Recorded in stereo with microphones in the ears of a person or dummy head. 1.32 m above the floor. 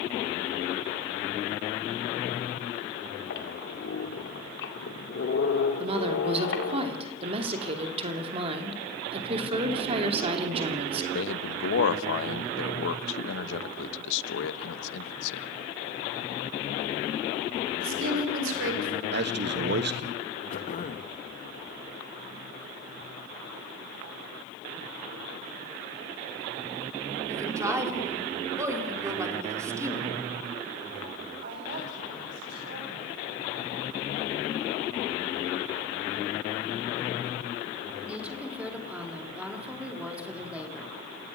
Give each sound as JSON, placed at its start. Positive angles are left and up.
{"t": 3.3, "sound": "a squeak", "side_deg": 75, "distance_m": 2.5}
{"t": 5.8, "sound": "a woman speaking", "side_deg": -30, "distance_m": 2.5}
{"t": 11.1, "sound": "a man speaking", "side_deg": 75, "distance_m": 1.0}
{"t": 17.8, "sound": "a woman speaking", "side_deg": -70, "distance_m": 5.0}
{"t": 19.1, "sound": "a man speaking", "side_deg": -55, "distance_m": 0.8}
{"t": 20.5, "sound": "throat clearing", "side_deg": 35, "distance_m": 0.8}
{"t": 27.3, "sound": "a woman speaking", "side_deg": -10, "distance_m": 3.0}
{"t": 31.4, "sound": "a woman speaking", "side_deg": -55, "distance_m": 7.0}
{"t": 38.0, "sound": "a woman speaking", "side_deg": -5, "distance_m": 3.5}